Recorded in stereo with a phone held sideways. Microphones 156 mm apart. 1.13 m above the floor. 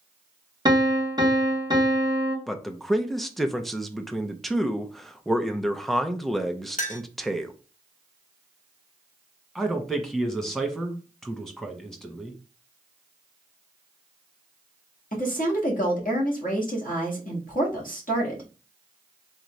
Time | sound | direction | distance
0.7 | a piano | 25° right (ahead or behind) | 1.0 m
2.5 | a man speaking | centre (ahead or behind) | 0.6 m
6.8 | a clink | 60° left (ahead or behind) | 1.0 m
9.6 | a man speaking | 5° left (ahead or behind) | 1.1 m
15.1 | a woman speaking | 65° left (ahead or behind) | 1.8 m